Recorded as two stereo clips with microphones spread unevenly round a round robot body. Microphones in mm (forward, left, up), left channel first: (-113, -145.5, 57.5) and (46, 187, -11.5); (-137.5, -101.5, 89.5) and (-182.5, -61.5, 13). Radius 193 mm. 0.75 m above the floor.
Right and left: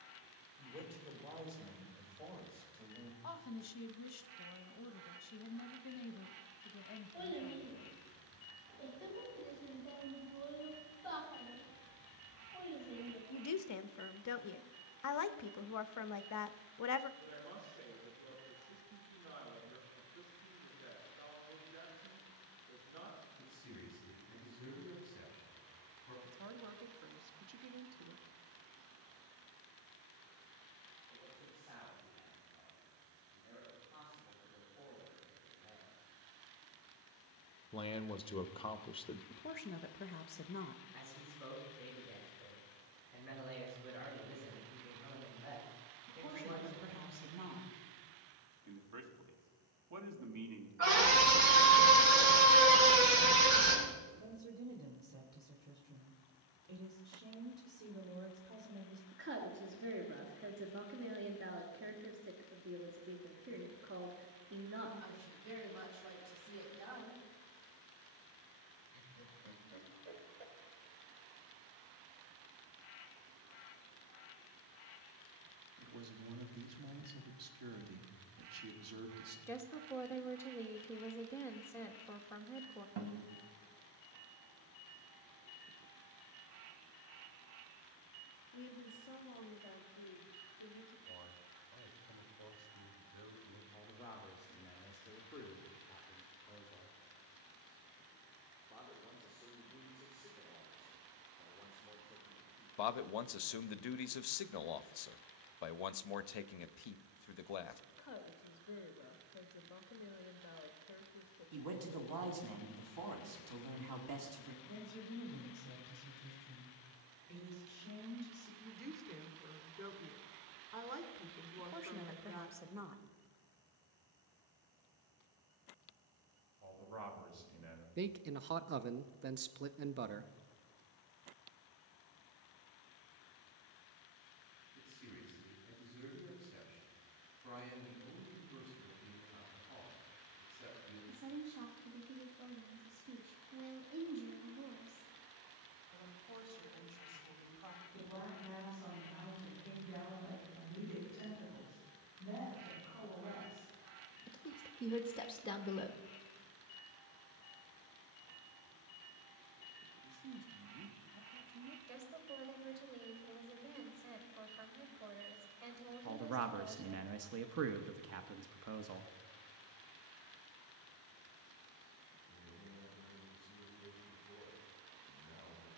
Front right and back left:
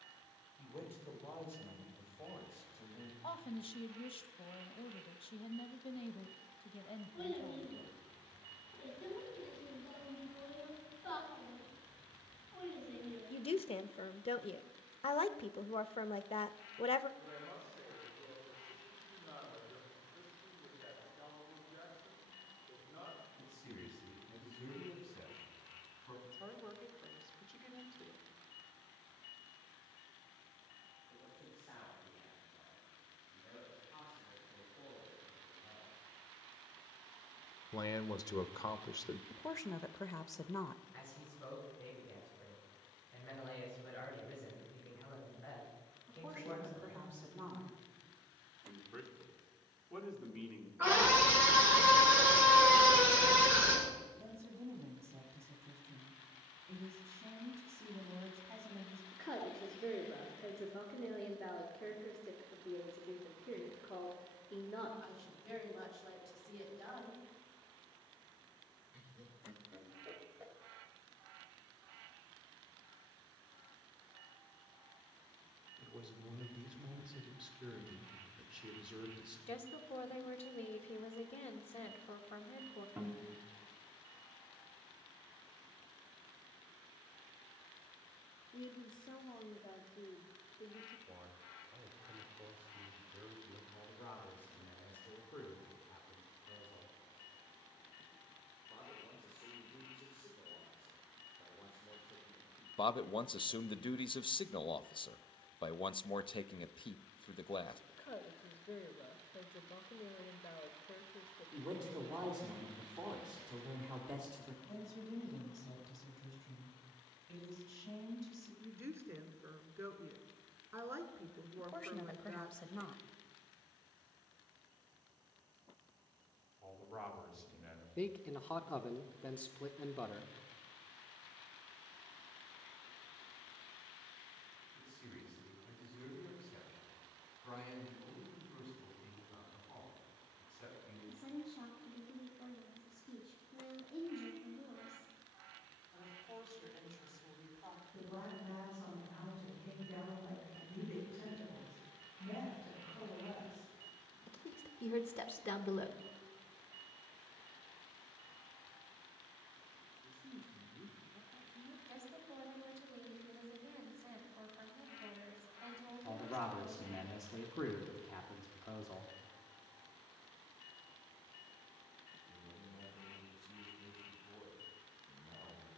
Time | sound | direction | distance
0.6 | a man speaking | 15° right | 3.5 m
3.2 | a woman speaking | 105° right | 0.9 m
7.1 | a child speaking | 15° right | 4 m
13.3 | a woman speaking | 95° right | 0.6 m
17.2 | a woman speaking | 60° left | 6 m
23.4 | a man speaking | 45° right | 7 m
26.2 | a woman speaking | 90° left | 1.2 m
31.1 | a man speaking | 10° right | 5 m
37.7 | a man speaking | 160° left | 0.7 m
39.3 | a woman speaking | 175° right | 0.6 m
40.9 | a man speaking | 20° right | 8 m
46.1 | a woman speaking | 55° left | 6.5 m
48.7 | a man speaking | 65° left | 2 m
50.8 | a scream | 50° left | 7 m
54.2 | a woman speaking | 125° left | 1.7 m
59.1 | a woman speaking | 15° left | 1.6 m
65.0 | a woman speaking | 20° left | 5 m
68.9 | laughter | 70° left | 3.5 m
75.8 | a man speaking | 75° left | 1.9 m
79.5 | a woman speaking | 20° right | 1.0 m
83.0 | a guitar | 45° left | 2.5 m
88.5 | a woman speaking | 75° right | 2 m
91.1 | a man speaking | 85° left | 2.5 m
93.7 | a man speaking | 30° right | 1.5 m
98.7 | a man speaking | 20° right | 2.5 m
102.8 | a man speaking | 100° right | 0.6 m
107.9 | a woman speaking | 70° right | 0.8 m
111.5 | a man speaking | 65° left | 1.9 m
114.6 | a woman speaking | 45° right | 3.5 m
118.6 | a woman speaking | 135° left | 1.9 m
121.6 | a woman speaking | 130° left | 1.1 m
126.6 | a man speaking | 15° left | 3 m
128.0 | a man speaking | 100° left | 0.5 m
134.7 | a man speaking | 10° right | 6.5 m
141.1 | a woman speaking | 40° left | 1.4 m
145.9 | a woman speaking | 15° left | 3.5 m
147.9 | a woman speaking | 30° right | 8 m
154.3 | a woman speaking | 30° right | 1.0 m
160.0 | a man speaking | 70° left | 1.4 m
161.9 | a woman speaking | 115° left | 3.5 m
166.1 | a man speaking | 55° left | 0.8 m
172.3 | a man speaking | 45° right | 4.5 m